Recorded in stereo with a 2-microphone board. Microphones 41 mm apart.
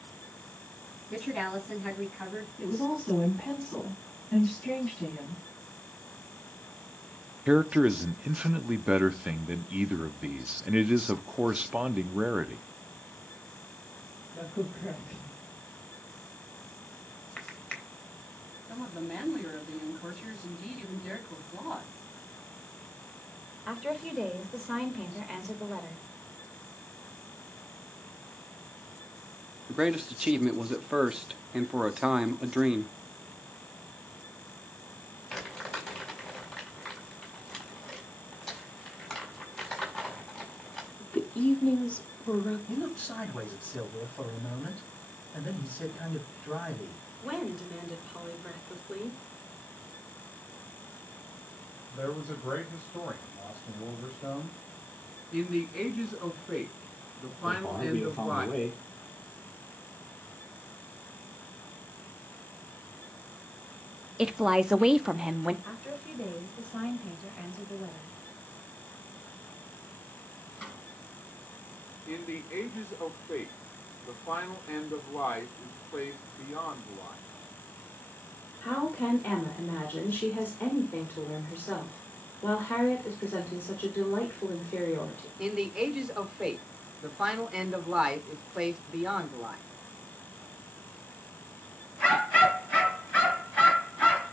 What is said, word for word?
Richard Allison had recovered. It was also in pencil, and strange to him. Character is an infinitely better thing than either of these, and it is of corresponding rarity. Oh, correct. Some of the manlier of the young courtiers indeed even dared to applaud. After a few days, the sign painter answered the letter. The greatest achievement was at first, and for a time, a dream. The evenings were... He looked sideways at Sylvia for a moment, and then he said kind of dryly. When? Demanded Polly breathlessly. There was a great historian lost in Wolverstone. In the Ages of Faith, the final the end of life. It flies away from him when... After a few days, the sign painter answered the letter. In the Ages of Faith, the final end of life is placed beyond life. How can Emma imagine she has anything to learn herself, while Harriet is presenting such a delightful inferiority? In the Ages of Faith, the final end of life is placed beyond life.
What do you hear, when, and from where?
1.1 s a woman speaking: 10° left (ahead or behind), 5.5 m
2.6 s a woman speaking: 20° left (ahead or behind), 4 m
7.5 s a man speaking: 30° right (ahead or behind), 0.6 m
14.3 s a crack: 25° left (ahead or behind), 3 m
18.7 s a woman speaking: 15° left (ahead or behind), 4 m
23.7 s a woman speaking: centre (ahead or behind), 2 m
29.7 s a man speaking: 15° right (ahead or behind), 0.7 m
35.3 s crumpling: 15° left (ahead or behind), 4.5 m
41.0 s a woman speaking: 35° left (ahead or behind), 1.1 m
42.7 s a man speaking: 35° left (ahead or behind), 5 m
47.2 s a woman speaking: centre (ahead or behind), 2.5 m
51.9 s a man speaking: 40° left (ahead or behind), 4 m
55.3 s a man speaking: 10° left (ahead or behind), 6 m
57.5 s a man speaking: 25° left (ahead or behind), 1.9 m
64.2 s a woman speaking: 20° right (ahead or behind), 0.6 m
65.7 s a woman speaking: 25° left (ahead or behind), 3 m
70.6 s a snare drum: 30° left (ahead or behind), 7.5 m
72.1 s a man speaking: 55° left (ahead or behind), 1.8 m
78.6 s a woman speaking: 50° left (ahead or behind), 2 m
85.4 s a man speaking: 20° right (ahead or behind), 1.5 m
92.0 s a dog barking: 30° left (ahead or behind), 4 m